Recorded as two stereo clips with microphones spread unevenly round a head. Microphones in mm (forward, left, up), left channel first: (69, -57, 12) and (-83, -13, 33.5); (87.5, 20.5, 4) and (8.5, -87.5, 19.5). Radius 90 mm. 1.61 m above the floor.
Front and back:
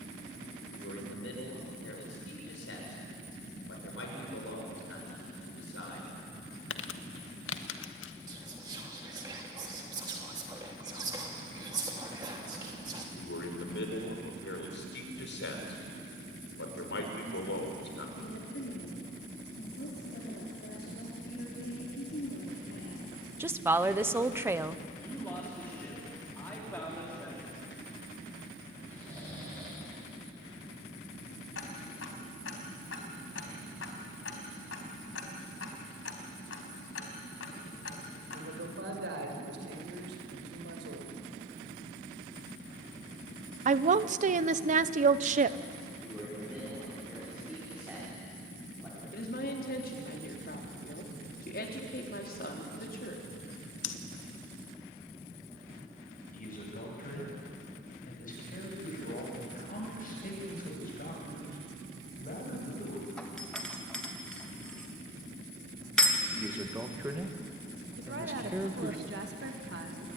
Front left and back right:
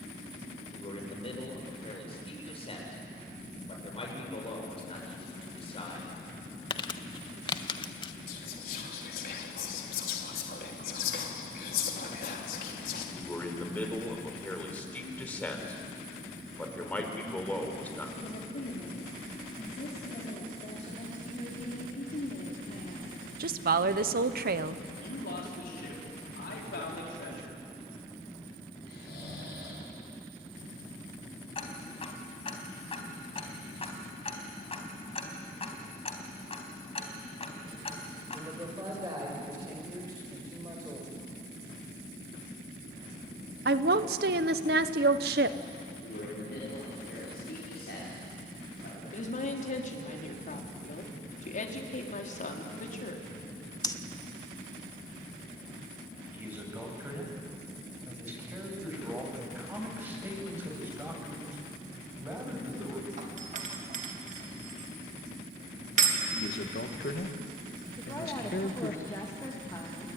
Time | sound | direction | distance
0.7 | a man speaking | 5° left | 8 m
6.7 | crumpling | 5° right | 1.3 m
8.3 | whispering | 95° left | 3 m
13.2 | a man speaking | 25° right | 5 m
18.2 | a woman speaking | 20° left | 4 m
23.4 | a woman speaking | 120° right | 1.1 m
25.0 | a man speaking | 65° left | 5 m
28.9 | snoring | 65° left | 9.5 m
31.6 | ticking | 5° left | 3.5 m
38.3 | a man speaking | 160° left | 5.5 m
43.6 | a woman speaking | 155° right | 0.9 m
46.0 | a man speaking | 80° left | 5.5 m
49.1 | a woman speaking | 25° left | 3.5 m
53.8 | breathing | 10° right | 1.5 m
56.3 | a man speaking | 55° right | 7.5 m
63.2 | a doorbell | 100° right | 3 m
66.3 | a man speaking | 85° left | 1.9 m
68.0 | a woman speaking | 130° left | 2 m